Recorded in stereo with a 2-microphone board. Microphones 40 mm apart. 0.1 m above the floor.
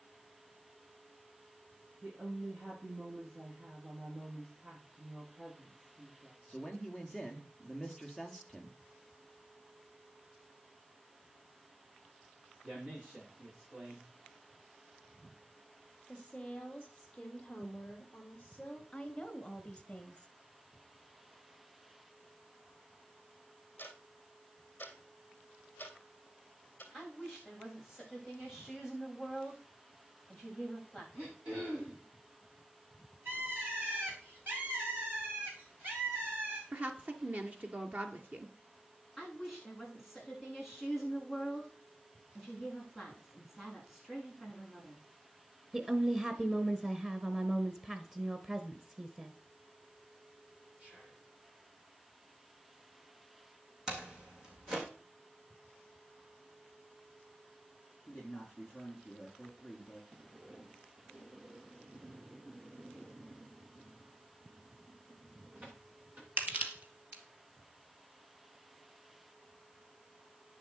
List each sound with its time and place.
2.0 s a woman speaking: 40° right (ahead or behind), 6.5 m
6.5 s a man speaking: centre (ahead or behind), 2.5 m
12.6 s a man speaking: 40° right (ahead or behind), 7.5 m
16.1 s a woman speaking: 25° left (ahead or behind), 3.5 m
18.9 s a woman speaking: 25° left (ahead or behind), 1.3 m
23.8 s ticking: 45° left (ahead or behind), 2.5 m
26.9 s a woman speaking: 10° right (ahead or behind), 8 m
31.1 s throat clearing: 35° right (ahead or behind), 9 m
33.2 s a bird: 50° right (ahead or behind), 4 m
36.7 s a woman speaking: 45° right (ahead or behind), 1.8 m
39.2 s a woman speaking: 5° right (ahead or behind), 7.5 m
45.7 s a woman speaking: 20° right (ahead or behind), 1.2 m
50.8 s whispering: 35° right (ahead or behind), 6 m
53.9 s a door slam: 20° right (ahead or behind), 3.5 m
58.1 s a man speaking: centre (ahead or behind), 6.5 m
60.1 s a sliding door: 45° right (ahead or behind), 8 m
66.4 s crushing: 40° right (ahead or behind), 2 m